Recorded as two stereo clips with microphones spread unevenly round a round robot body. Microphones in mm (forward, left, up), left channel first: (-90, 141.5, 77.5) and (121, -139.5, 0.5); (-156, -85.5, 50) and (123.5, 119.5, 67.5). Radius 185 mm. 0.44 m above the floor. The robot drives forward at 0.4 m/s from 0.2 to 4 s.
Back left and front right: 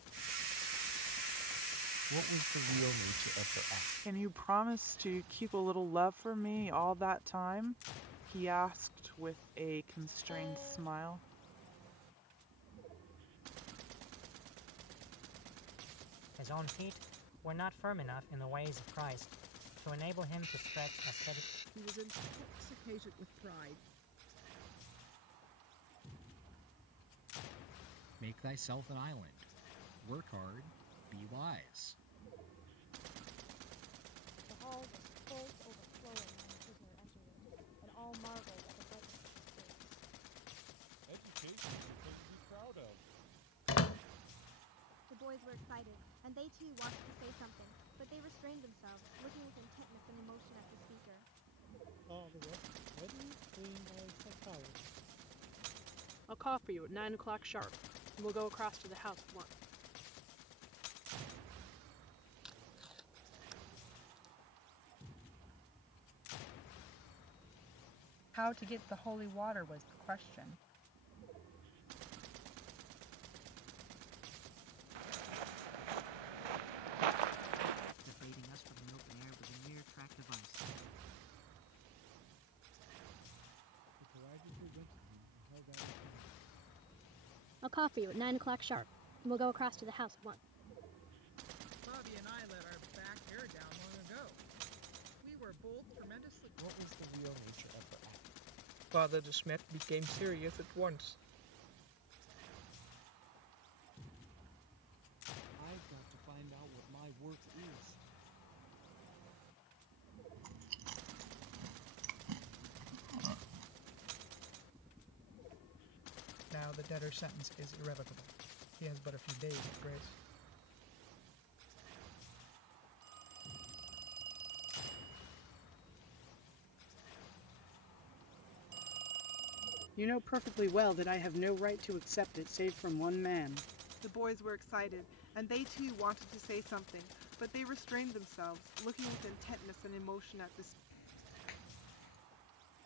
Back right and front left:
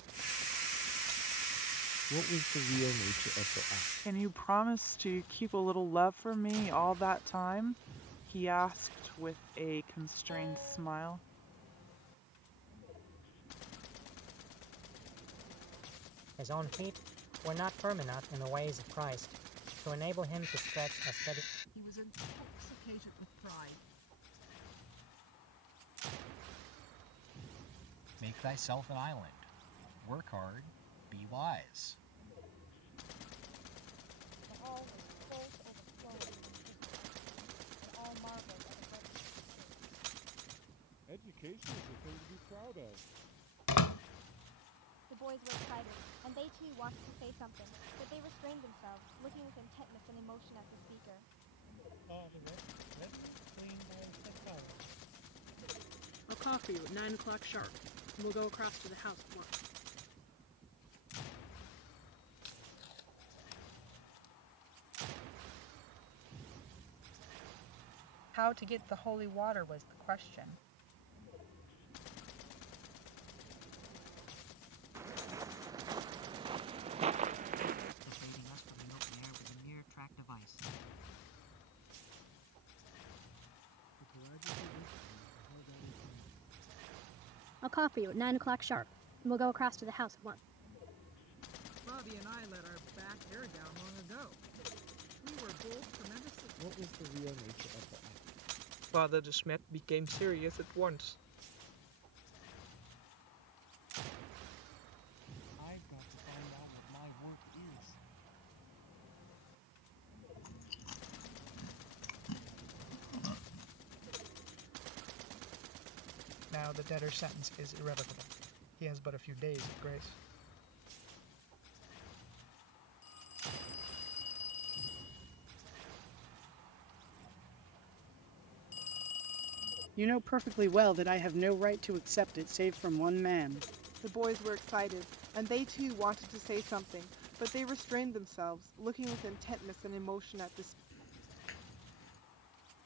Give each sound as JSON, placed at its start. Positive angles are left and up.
{"t": 2.1, "sound": "a man speaking", "azimuth_deg": -70}
{"t": 4.0, "sound": "a woman speaking", "azimuth_deg": -80}
{"t": 10.3, "sound": "a piano", "azimuth_deg": -150}
{"t": 16.4, "sound": "a man speaking", "azimuth_deg": 115}
{"t": 20.4, "sound": "cutlery clinking", "azimuth_deg": -160}
{"t": 21.8, "sound": "a woman speaking", "azimuth_deg": -120}
{"t": 28.2, "sound": "a man speaking", "azimuth_deg": 10}
{"t": 34.5, "sound": "a woman speaking", "azimuth_deg": -155}
{"t": 41.1, "sound": "a man speaking", "azimuth_deg": -45}
{"t": 43.7, "sound": "a door slam", "azimuth_deg": -175}
{"t": 45.1, "sound": "a woman speaking", "azimuth_deg": 0}
{"t": 52.1, "sound": "a man speaking", "azimuth_deg": -130}
{"t": 56.3, "sound": "a woman speaking", "azimuth_deg": -125}
{"t": 62.4, "sound": "tape being pulled", "azimuth_deg": -140}
{"t": 68.3, "sound": "a woman speaking", "azimuth_deg": 35}
{"t": 75.0, "sound": "footsteps", "azimuth_deg": -45}
{"t": 78.0, "sound": "a man speaking", "azimuth_deg": -175}
{"t": 84.0, "sound": "a man speaking", "azimuth_deg": -90}
{"t": 87.6, "sound": "a woman speaking", "azimuth_deg": -40}
{"t": 91.8, "sound": "a woman speaking", "azimuth_deg": -45}
{"t": 96.6, "sound": "a man speaking", "azimuth_deg": -40}
{"t": 98.9, "sound": "a woman speaking", "azimuth_deg": -5}
{"t": 105.6, "sound": "a man speaking", "azimuth_deg": -110}
{"t": 110.4, "sound": "chewing", "azimuth_deg": -95}
{"t": 116.5, "sound": "a man speaking", "azimuth_deg": 70}
{"t": 123.0, "sound": "a phone ringing", "azimuth_deg": -95}
{"t": 130.0, "sound": "a man speaking", "azimuth_deg": 70}
{"t": 134.0, "sound": "a woman speaking", "azimuth_deg": 105}
{"t": 140.9, "sound": "ticking", "azimuth_deg": 160}